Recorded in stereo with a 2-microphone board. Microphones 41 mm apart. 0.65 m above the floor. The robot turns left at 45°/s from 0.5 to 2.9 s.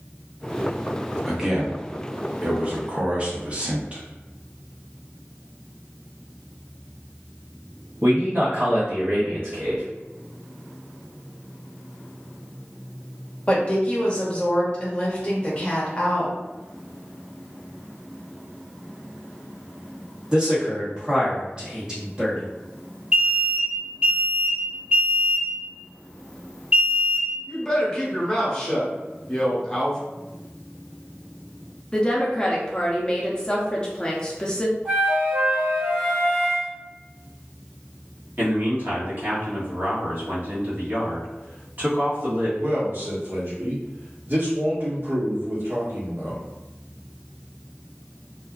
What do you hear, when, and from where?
1.3 s a man speaking: 20° right, 0.8 m; by 4.0 s 95° right, 0.8 m
8.0 s a man speaking: 45° right (ahead or behind), 1.0 m
13.5 s a woman speaking: 25° left (ahead or behind), 0.9 m
20.3 s a man speaking: 20° right (ahead or behind), 1.0 m
23.1 s an alarm: 20° right (ahead or behind), 1.6 m
27.5 s a man speaking: 15° left (ahead or behind), 0.9 m
31.9 s a woman speaking: 20° left (ahead or behind), 0.6 m
34.9 s a flute: 15° right (ahead or behind), 1.2 m
38.4 s a man speaking: 50° right (ahead or behind), 1.2 m
42.6 s a man speaking: 55° right (ahead or behind), 1.2 m